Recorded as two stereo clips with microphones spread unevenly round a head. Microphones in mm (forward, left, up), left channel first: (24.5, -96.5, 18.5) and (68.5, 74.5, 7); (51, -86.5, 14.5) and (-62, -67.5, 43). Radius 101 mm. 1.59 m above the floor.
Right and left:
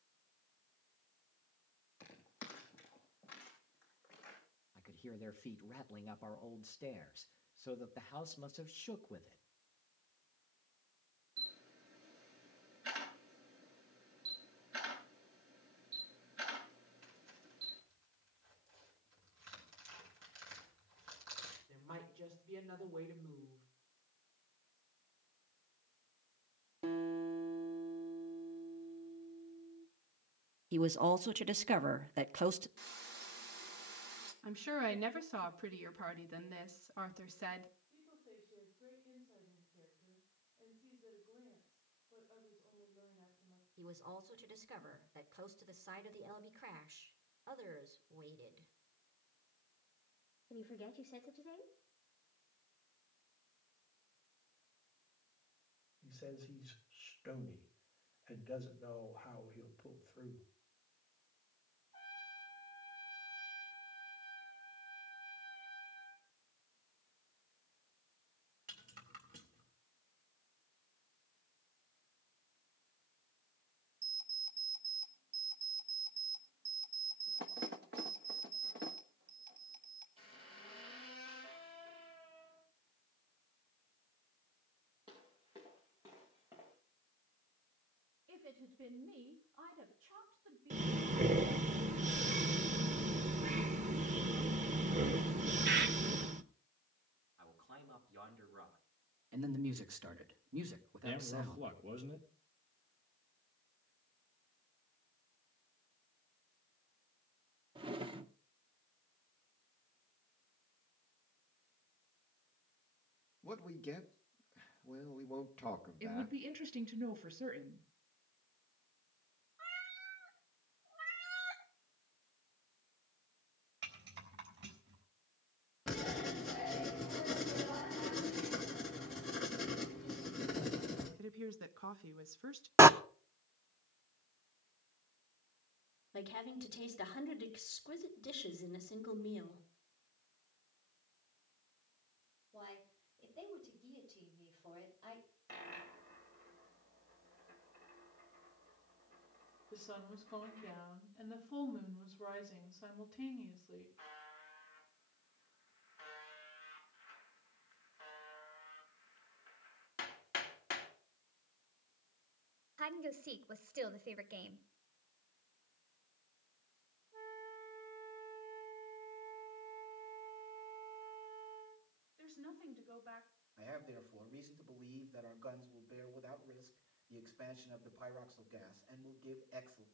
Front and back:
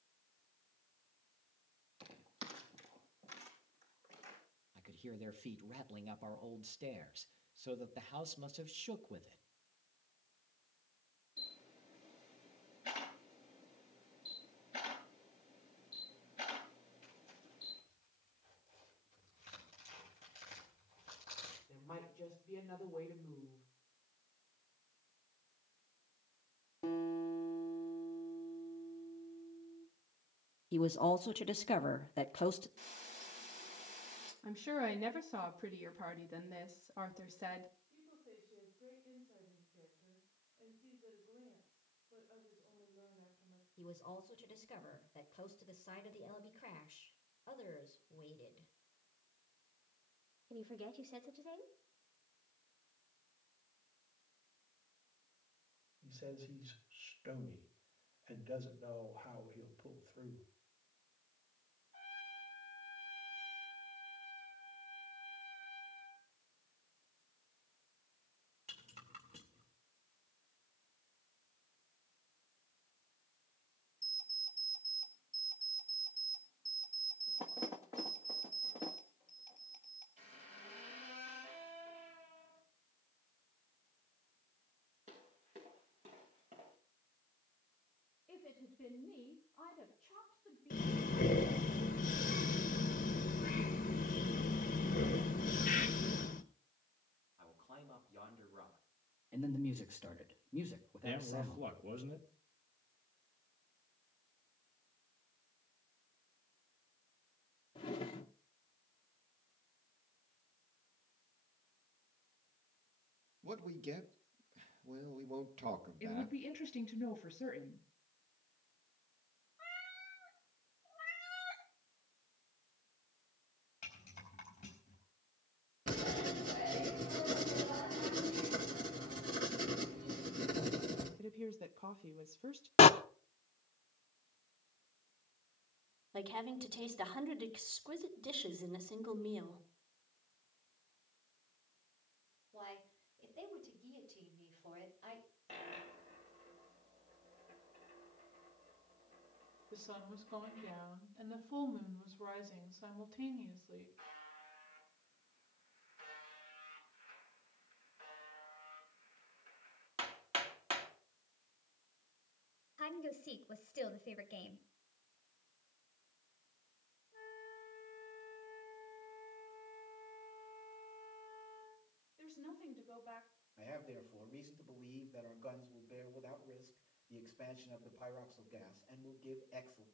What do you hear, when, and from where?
2.0 s footsteps: straight behind, 3.5 m; by 4.4 s 175° left, 6.5 m
4.8 s a man speaking: straight behind, 1.2 m
11.4 s a camera shutter: 105° left, 8.5 m
17.0 s tearing paper: 110° left, 8 m
21.7 s a woman speaking: 75° left, 5 m
26.8 s a guitar: 60° left, 1.1 m
30.7 s a woman speaking: 50° left, 0.6 m
32.8 s frying: 120° left, 1.7 m
34.4 s a woman speaking: 95° left, 1.9 m
37.9 s a woman speaking: 145° left, 8.5 m
43.8 s a woman speaking: 50° left, 1.8 m
50.5 s a woman speaking: straight behind, 3.5 m
56.0 s a man speaking: 165° left, 6.5 m
61.9 s a trumpet: 135° left, 6.5 m
68.7 s a rattle: 130° left, 2.5 m
74.0 s an alarm clock: 110° left, 1.3 m
80.2 s a squeak: 140° left, 5.5 m
85.1 s footsteps: 145° left, 5.5 m; by 86.8 s 155° left, 5.5 m
88.3 s a woman speaking: 80° left, 2.5 m
90.7 s breathing: 30° left, 1.1 m
95.7 s a bird: 50° left, 1.0 m
97.4 s a man speaking: 105° left, 4.5 m
99.3 s a man speaking: 95° left, 2 m
101.0 s a man speaking: 135° left, 2 m
107.8 s a drawer: 40° left, 0.7 m
113.4 s a man speaking: 175° left, 1.5 m
116.0 s a woman speaking: 35° left, 2.5 m
119.6 s a cat meowing: 85° left, 4 m
123.8 s a rattle: 55° left, 4 m
125.9 s writing: 165° left, 2.5 m
131.2 s a woman speaking: 110° left, 0.9 m
132.8 s a door slam: 5° left, 0.5 m
136.1 s a woman speaking: 150° right, 3.5 m
142.5 s a woman speaking: 145° left, 8 m
145.5 s a dropped coin: 125° left, 3 m
149.7 s a woman speaking: 160° left, 5 m
154.0 s a buzzer: 150° left, 9.5 m
160.0 s hammering: 155° right, 3 m
162.8 s a woman speaking: 35° left, 1.3 m
167.1 s a flute: 45° left, 1.7 m
172.2 s a woman speaking: 115° left, 7.5 m
173.6 s a man speaking: 90° left, 6.5 m